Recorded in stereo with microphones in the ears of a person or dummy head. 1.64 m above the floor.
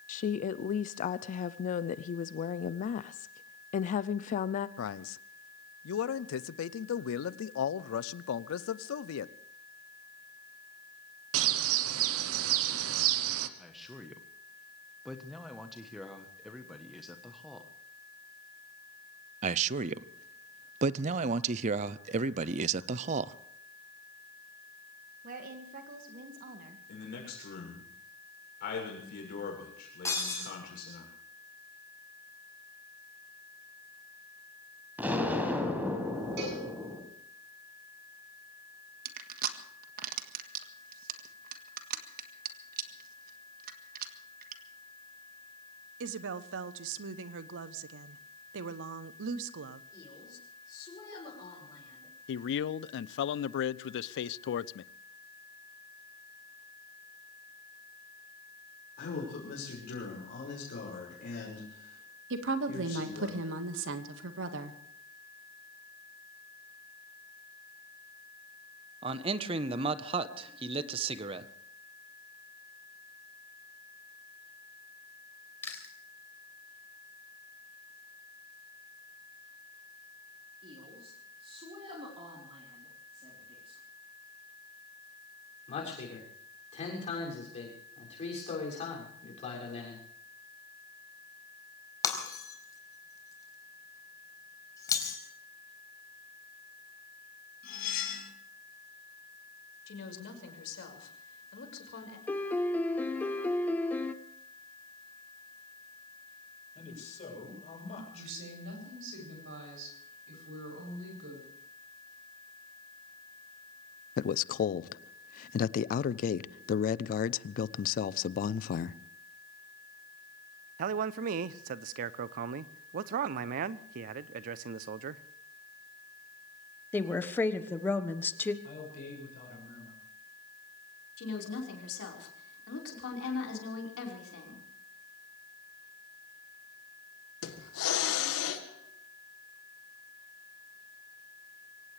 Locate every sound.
0.1 s a woman speaking: 45° left (ahead or behind), 0.5 m
4.8 s a man speaking: 85° left, 0.7 m
11.3 s a bird: 85° right, 0.8 m
13.6 s a man speaking: 5° right (ahead or behind), 1.2 m
19.4 s a man speaking: 40° right (ahead or behind), 0.6 m
25.2 s a woman speaking: 50° right (ahead or behind), 2 m
26.9 s a man speaking: 60° left (ahead or behind), 7 m
30.1 s breaking glass: 20° left (ahead or behind), 6 m
35.0 s an explosion: 10° right (ahead or behind), 3 m
36.4 s a cowbell: 65° right (ahead or behind), 8.5 m
39.0 s crushing: 50° right (ahead or behind), 1.5 m
46.0 s a woman speaking: 75° right (ahead or behind), 0.8 m
49.9 s a woman speaking: 25° left (ahead or behind), 6.5 m
52.3 s a man speaking: 65° left (ahead or behind), 0.5 m
59.0 s a man speaking: 50° left (ahead or behind), 5.5 m
62.3 s a woman speaking: 75° right (ahead or behind), 1.8 m
69.0 s a man speaking: 30° right (ahead or behind), 1.0 m
75.6 s chewing: 15° left (ahead or behind), 2.5 m
80.6 s a woman speaking: 35° right (ahead or behind), 4 m
85.7 s a man speaking: 40° left (ahead or behind), 6 m
92.0 s breaking glass: 20° left (ahead or behind), 4 m
97.6 s cutlery clinking: 50° left (ahead or behind), 5 m
99.9 s a woman speaking: 70° left (ahead or behind), 5.5 m
102.3 s a piano: 10° left (ahead or behind), 0.8 m
106.8 s a man speaking: 40° left (ahead or behind), 8.5 m
108.1 s a woman speaking: 75° right (ahead or behind), 8 m
114.2 s a man speaking: 50° left (ahead or behind), 0.6 m
120.8 s a man speaking: 50° right (ahead or behind), 0.6 m
126.9 s a woman speaking: 15° left (ahead or behind), 1.2 m
128.6 s a man speaking: 50° left (ahead or behind), 6.5 m
131.2 s a woman speaking: 85° left, 5 m
137.4 s a hiss: 80° left, 1.7 m